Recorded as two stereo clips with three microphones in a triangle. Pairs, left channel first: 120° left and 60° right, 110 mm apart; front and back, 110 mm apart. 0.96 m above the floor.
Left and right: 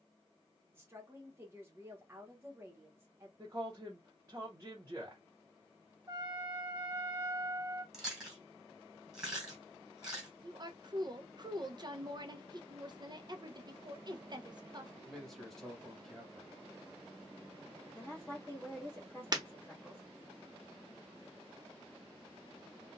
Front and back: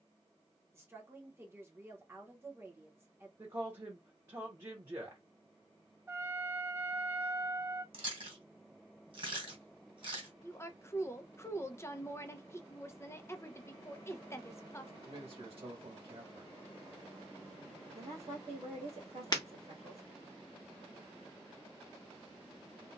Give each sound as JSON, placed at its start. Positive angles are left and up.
{"t": 0.7, "sound": "a woman speaking", "azimuth_deg": -120, "distance_m": 1.1}
{"t": 3.4, "sound": "a woman speaking", "azimuth_deg": -125, "distance_m": 1.0}
{"t": 6.1, "sound": "a trumpet", "azimuth_deg": -110, "distance_m": 0.9}
{"t": 7.9, "sound": "chewing", "azimuth_deg": -145, "distance_m": 1.8}
{"t": 10.4, "sound": "a woman speaking", "azimuth_deg": -55, "distance_m": 0.5}
{"t": 15.0, "sound": "a man speaking", "azimuth_deg": -155, "distance_m": 1.7}
{"t": 17.9, "sound": "a woman speaking", "azimuth_deg": -170, "distance_m": 1.4}
{"t": 19.3, "sound": "breaking glass", "azimuth_deg": -30, "distance_m": 0.7}